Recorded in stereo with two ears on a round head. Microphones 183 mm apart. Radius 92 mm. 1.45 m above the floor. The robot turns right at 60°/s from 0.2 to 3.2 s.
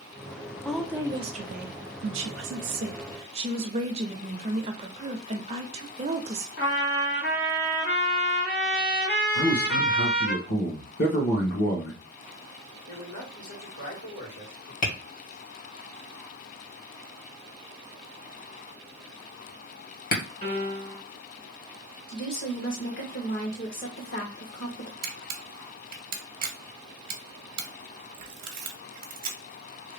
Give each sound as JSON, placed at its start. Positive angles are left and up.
{"t": 0.7, "sound": "a woman speaking", "azimuth_deg": 175, "distance_m": 0.7}
{"t": 6.6, "sound": "a trumpet", "side_deg": 60, "distance_m": 2.5}
{"t": 9.3, "sound": "a man speaking", "side_deg": 50, "distance_m": 1.2}
{"t": 12.9, "sound": "a man speaking", "side_deg": 75, "distance_m": 2.0}
{"t": 14.8, "sound": "tapping", "side_deg": 45, "distance_m": 1.9}
{"t": 20.4, "sound": "a piano", "side_deg": 30, "distance_m": 1.9}
{"t": 22.1, "sound": "a woman speaking", "side_deg": 45, "distance_m": 1.2}
{"t": 25.0, "sound": "a camera shutter", "side_deg": -45, "distance_m": 0.9}